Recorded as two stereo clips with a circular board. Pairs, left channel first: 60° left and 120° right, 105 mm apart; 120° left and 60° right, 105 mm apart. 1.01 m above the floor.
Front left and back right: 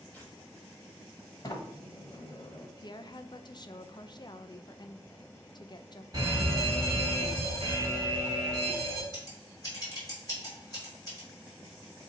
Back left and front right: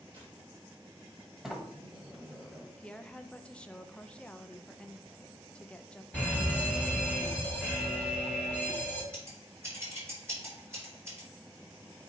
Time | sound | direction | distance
0.1 | tearing paper | 20° right | 2.5 m
1.4 | a sliding door | 25° left | 1.1 m
2.8 | a woman speaking | 45° left | 0.5 m
6.1 | a fire alarm | 165° right | 3 m
9.1 | scissors | 5° left | 3.5 m